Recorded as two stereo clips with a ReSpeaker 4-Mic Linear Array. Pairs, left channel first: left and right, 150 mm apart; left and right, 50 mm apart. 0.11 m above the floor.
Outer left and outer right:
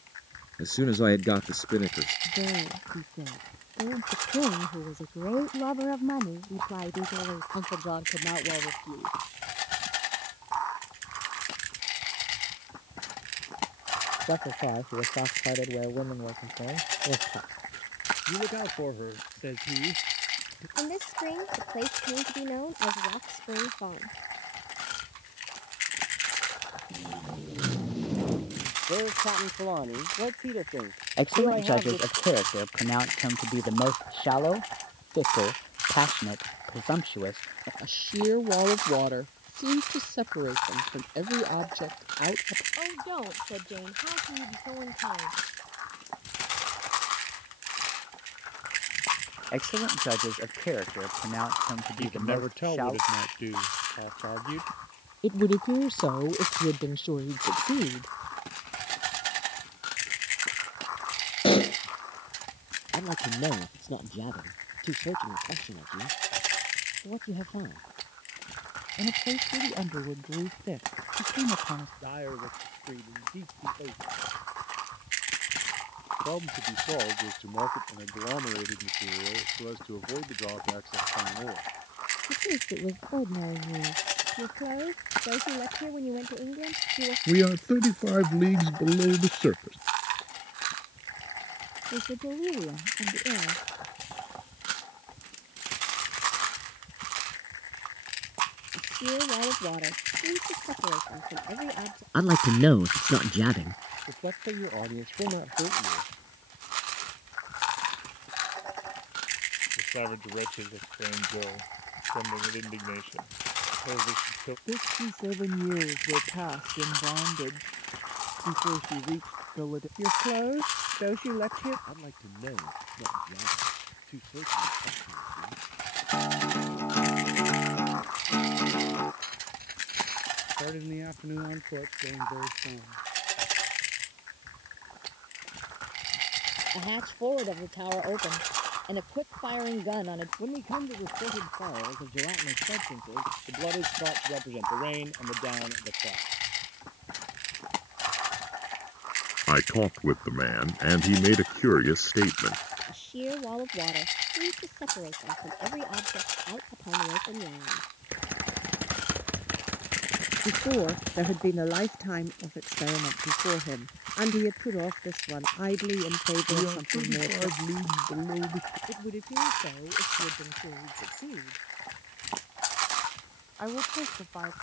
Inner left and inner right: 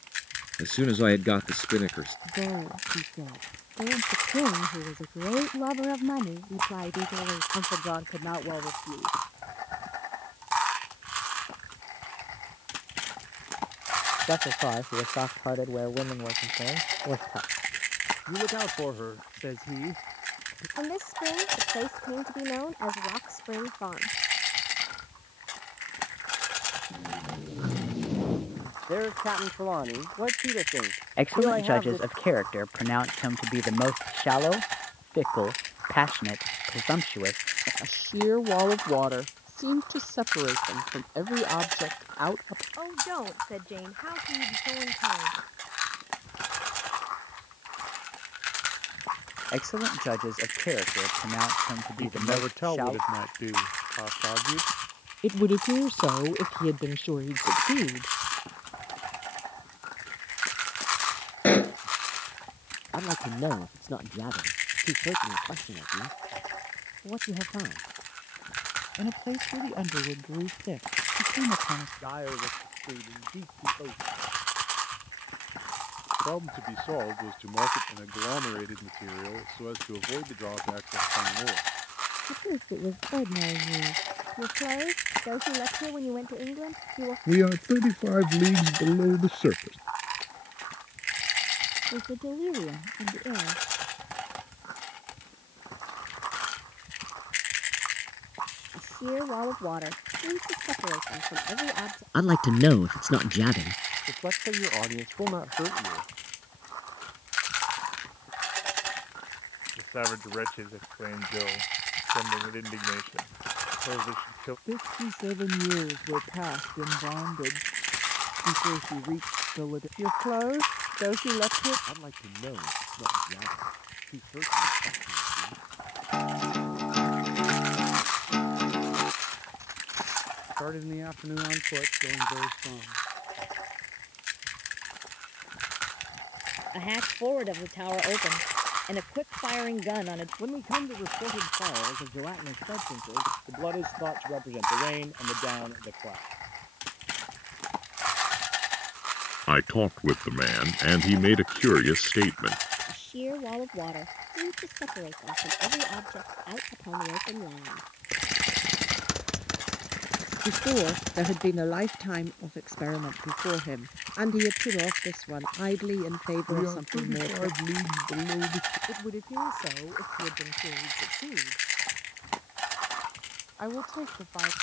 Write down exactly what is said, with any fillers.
as soon as I had got the spinnaker. There, he said. Prince the King, who was a great lover of money, replied eagerly. Uncle John could not well refuse. Special Fry, who was soft-hearted where women were concerned, was tough. You look out for her, says he. In this spring, the place came to be known as Rock Spring Farm. There's Captain Trelawney. What do you think? Excellent judges of character pronounced him to be the most shallow, fickle, passionate, presumptuous. A sheer wall of water seems to separate them from every object out of... Oh, don't, said Jane. How can you be so unkind? Excellent judges of character pronounced him to be the most tell shallow... What it might be, Pops argued. It would appear so if he had been sure he'd succeed. I'd like to know if it's not gathering. Too certain a question of you. What you have found? In a place where the underwood grew thick, he came upon a dire was the food in deep the ocean. The problem to be solved was to market an agglomerated material so as to avoid the drawbacks of fine ore. At least it was ordinary news. Your clothes, those you left here when you went to England, you will... We are thirty-five leagues below the surface. There's a delirium in the air. A sheer wall of water seems to separate them from every object. I'd like to know if it's not jabbing. The threats of your audience will not hurt you. The savage wretches, exclaimed Joe, trembling with indignation. Suppose they should kill... Fifty-seven years were passed in bondage before she reached Philadelphia. Your clothes, those you left here... I'd like to know if it's not jabbing. Too certain started in the afternoon on foot, going very strong. A hatch forward of the tower opened, and a quick-firing gun on it. When we come to the splintered files of gelatinous substances, the bloody spots represent the rain and the down the cloud. I talked with the man, and he made a curious statement. A sheer wall of water seemed to separate them from every object out upon the open land. Before, there had been a lifetime of experiment before him, and he had put off this one idly in favor we of something more. Five leagues below the... It would appear so if he had been sure he'd succeed. I will take the five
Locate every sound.
0.6 s a man speaking: 25° left (ahead or behind)
2.2 s a woman speaking: 70° right (ahead or behind)
4.1 s a woman speaking: 20° left (ahead or behind)
7.5 s a woman speaking: 40° left (ahead or behind)
14.3 s a man speaking: 70° left (ahead or behind)
18.3 s a man speaking: 70° left (ahead or behind)
20.8 s a woman speaking: 55° left (ahead or behind)
26.9 s tape being pulled: centre (ahead or behind)
28.9 s a man speaking: 45° right (ahead or behind)
31.2 s a man speaking: 30° left (ahead or behind)
37.8 s a woman speaking: 70° right (ahead or behind)
42.8 s a woman speaking: 35° right (ahead or behind)
49.5 s a man speaking: 5° left (ahead or behind)
52.0 s a man speaking: 75° left (ahead or behind)
55.2 s a woman speaking: 30° left (ahead or behind)
61.4 s a pop: 40° left (ahead or behind)
62.9 s a man speaking: 55° left (ahead or behind)
69.0 s a woman speaking: 10° right (ahead or behind)
72.0 s a man speaking: 80° right
76.2 s a man speaking: 30° left (ahead or behind)
82.3 s a woman speaking: 40° left (ahead or behind)
84.4 s a woman speaking: 65° right (ahead or behind)
87.3 s a man speaking: centre (ahead or behind)
91.9 s a woman speaking: 10° right (ahead or behind)
98.7 s a woman speaking: 65° right (ahead or behind)
102.1 s a man speaking: 5° right (ahead or behind)
104.1 s a man speaking: 85° right
109.8 s a man speaking: 50° left (ahead or behind)
114.7 s a woman speaking: 5° right (ahead or behind)
120.0 s a woman speaking: 80° right
121.9 s a man speaking: 80° left
126.1 s a guitar: 15° left (ahead or behind)
129.2 s cutlery clinking: 85° right
130.6 s a man speaking: 80° right
136.7 s a woman speaking: 30° right (ahead or behind)
140.4 s a man speaking: 55° left (ahead or behind)
143.5 s a man speaking: 50° right (ahead or behind)
149.5 s a man speaking: 20° left (ahead or behind)
152.9 s a woman speaking: centre (ahead or behind)
158.1 s typing on a keyboard: 10° right (ahead or behind)
160.4 s a woman speaking: 20° left (ahead or behind)
166.5 s a man speaking: 15° right (ahead or behind)
168.9 s a woman speaking: 75° left (ahead or behind)
173.6 s a woman speaking: 5° right (ahead or behind)